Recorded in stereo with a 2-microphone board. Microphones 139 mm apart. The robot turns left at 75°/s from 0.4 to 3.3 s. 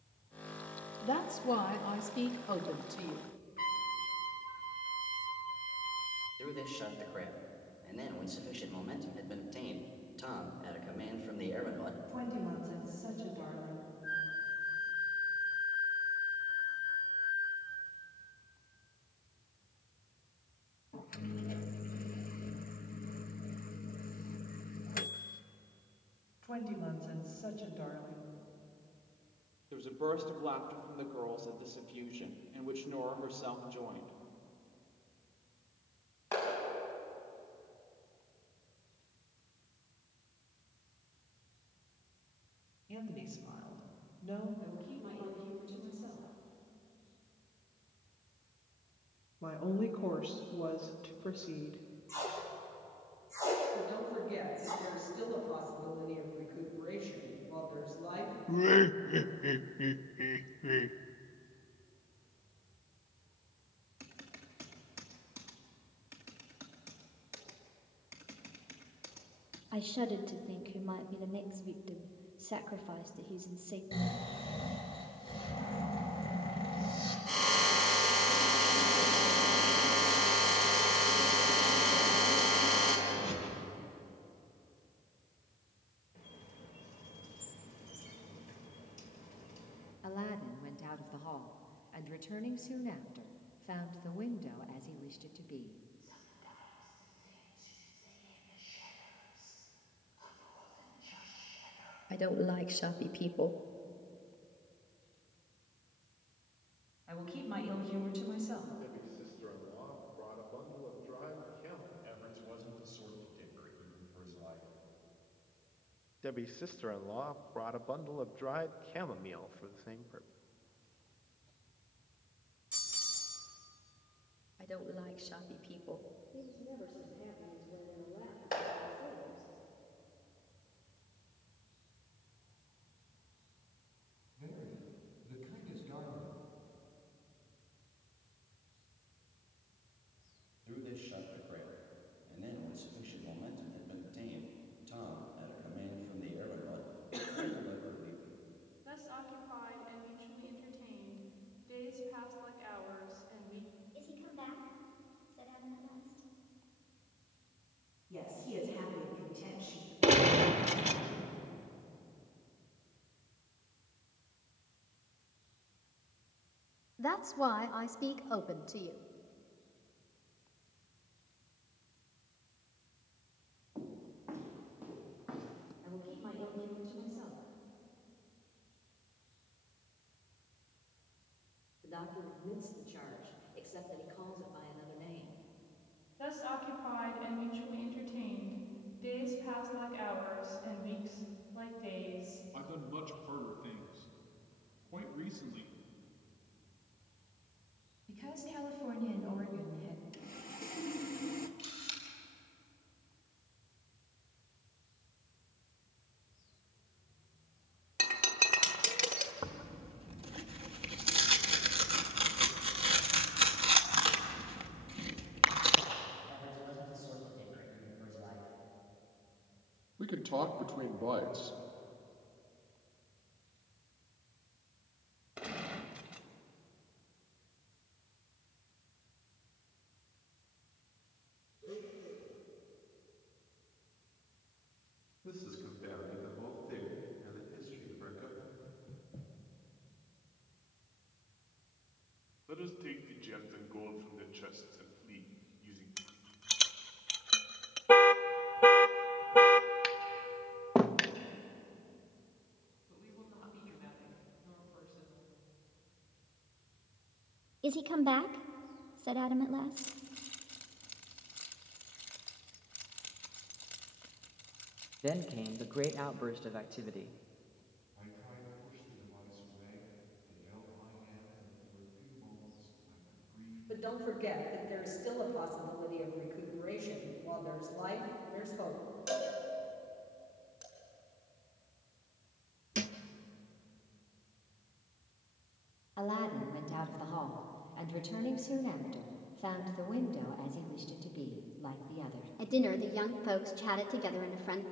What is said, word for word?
That's why I speak open to you. Through this shot the craft, and then when sufficient momentum had been obtained, Tom, at a command from the aeronaut, twenty-one's and such a darling. twenty months and such a darling. There was a burst of laughter from the girls at this effusion, in which Nora herself joined. Anthony smiled. No, I will keep my humor to myself. My only course was to proceed. But don't forget that there is still a possibility of recuperation while there's life. I shuddered to think who might be the next victim sacrificed to his insane. Aladdin went out of the hall, and returning soon after, found the window as he wished it to be. I don't like shoppy people. I will keep my ill humor to myself. Debbie's sister-in-law brought a bundle of dried hemp. Everett wasn't the sort to dicker, even for his life. Debbie's sister-in-law brought a bundle of dried chamomile for the same purpose. I don't like shoppy people. He was never so happy as when in a lap with slaves. Very. The kindest darling. Through this shot the craft, and then when sufficient momentum had been obtained, Tom, at a command from the aeronaut, pulled up her lever. Thus occupied and mutually entertained, days passed like hours, and weeks. Is he come back? Said Adam at last. Yes, he is happy and content, she. That's why I speak open to you. I will keep my ill humor to myself. The doctor admits the charge, except that he calls it by another name. Thus occupied and mutually entertained, days passed like hours, and weeks like days. I've done much harder things. Quite recently. Because California and Oregon had... Everett wasn't the sort to dicker, even for his life. We can talk between bites. This is confounding the whole theory and the history of our government. Let us take the gems and gold from the chests and flee, using... But we will not be dramatic, nor personal. Is he come back? Said Adam at last. Then came the great outburst of activity. I tried to push the device away. It held my hand, and for a few moments I could breathe. But don't forget that there is still a possibility of recuperation. While there's life, there's hope. Aladdin went out of the hall, and returning soon after, found the window as he wished it to be, like the others. At dinner, the young folks chatted together in a front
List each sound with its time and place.
1.0 s a woman speaking: 140° left, 1.1 m; by 3.2 s 25° right, 1.1 m
3.6 s a trumpet: 75° left (ahead or behind), 1.4 m
6.4 s a man speaking: centre (ahead or behind), 3.5 m
12.1 s a woman speaking: 20° right (ahead or behind), 8.5 m
14.0 s a flute: 25° right (ahead or behind), 8.5 m
20.9 s a microwave: 75° left (ahead or behind), 0.5 m
26.4 s a woman speaking: 80° left, 4 m
29.7 s a woman speaking: 40° right (ahead or behind), 1.6 m
36.3 s a clap: 15° left (ahead or behind), 8 m
42.9 s a woman speaking: 55° left (ahead or behind), 3 m
44.6 s a woman speaking: 45° right (ahead or behind), 3.5 m
49.4 s a woman speaking: 50° left (ahead or behind), 1.3 m
52.1 s tape being pulled: 15° left (ahead or behind), 6 m
53.7 s a woman speaking: 40° left (ahead or behind), 10 m
58.5 s laughter: 55° left (ahead or behind), 0.5 m
64.0 s typing on a keyboard: 20° right (ahead or behind), 1.8 m
69.7 s a woman speaking: 35° right (ahead or behind), 1.2 m
73.9 s snoring: 40° left (ahead or behind), 3 m
77.3 s a drill: centre (ahead or behind), 4 m
83.1 s a whoosh: 50° left (ahead or behind), 3 m
86.2 s a squeak: 65° left (ahead or behind), 2.5 m
90.0 s a woman speaking: 65° left (ahead or behind), 1.1 m
96.0 s whispering: 30° left (ahead or behind), 3 m
102.1 s a woman speaking: 65° left (ahead or behind), 0.8 m
107.1 s a woman speaking: 5° right (ahead or behind), 5.5 m
108.8 s a man speaking: 70° left (ahead or behind), 3 m
111.9 s a man speaking: 25° right (ahead or behind), 5 m
116.2 s a man speaking: 10° left (ahead or behind), 0.6 m
122.7 s a bell: 10° right (ahead or behind), 5 m
124.6 s a woman speaking: 5° left (ahead or behind), 1.8 m
126.3 s a woman speaking: 50° left (ahead or behind), 2.5 m
128.5 s a clap: 85° left, 4.5 m
134.4 s a man speaking: 45° right (ahead or behind), 7.5 m
140.7 s a man speaking: 45° right (ahead or behind), 5.5 m
147.1 s a cough: 50° left (ahead or behind), 2 m
148.8 s a woman speaking: 25° right (ahead or behind), 4 m
153.9 s a woman speaking: 40° left (ahead or behind), 4.5 m
158.1 s a woman speaking: 10° left (ahead or behind), 9.5 m
160.0 s a gunshot: 50° right (ahead or behind), 1.0 m
167.0 s a woman speaking: 20° left (ahead or behind), 0.7 m
173.8 s footsteps: 25° right (ahead or behind), 2.5 m; by 175.7 s centre (ahead or behind), 2 m
175.8 s a woman speaking: 25° right (ahead or behind), 3.5 m
181.8 s a woman speaking: 60° left (ahead or behind), 2.5 m
186.2 s a woman speaking: 55° left (ahead or behind), 5.5 m
192.5 s a man speaking: 60° right (ahead or behind), 2 m
198.1 s a woman speaking: 5° left (ahead or behind), 5.5 m
200.1 s sawing: 75° left (ahead or behind), 1.0 m
201.6 s a camera shutter: 45° left (ahead or behind), 3.5 m
208.0 s breaking glass: 60° right (ahead or behind), 1.3 m
209.4 s tearing paper: 40° right (ahead or behind), 0.9 m
216.2 s a man speaking: 20° right (ahead or behind), 6.5 m
220.0 s a man speaking: 35° right (ahead or behind), 1.4 m
225.4 s a gunshot: 10° right (ahead or behind), 1.1 m
231.6 s a blender: 25° left (ahead or behind), 6 m
235.2 s a man speaking: 80° left, 5 m
238.4 s knocking: 75° left (ahead or behind), 2.5 m
242.5 s a man speaking: 10° right (ahead or behind), 2.5 m
246.0 s a rattle: centre (ahead or behind), 0.6 m
247.9 s an alarm: 15° left (ahead or behind), 0.6 m
249.8 s tapping: 5° left (ahead or behind), 0.7 m
252.9 s a woman speaking: 70° left (ahead or behind), 6.5 m
257.6 s a woman speaking: 35° right (ahead or behind), 0.5 m
259.8 s keys jangling: 10° left (ahead or behind), 0.9 m
265.0 s a man speaking: 10° right (ahead or behind), 0.5 m
267.9 s a man speaking: 30° right (ahead or behind), 7.5 m
273.7 s a woman speaking: 60° left (ahead or behind), 4 m
279.1 s a cowbell: 5° right (ahead or behind), 5 m
282.7 s a thud: 60° right (ahead or behind), 0.7 m
286.0 s a woman speaking: 40° left (ahead or behind), 1.8 m
292.4 s a woman speaking: 25° left (ahead or behind), 1.5 m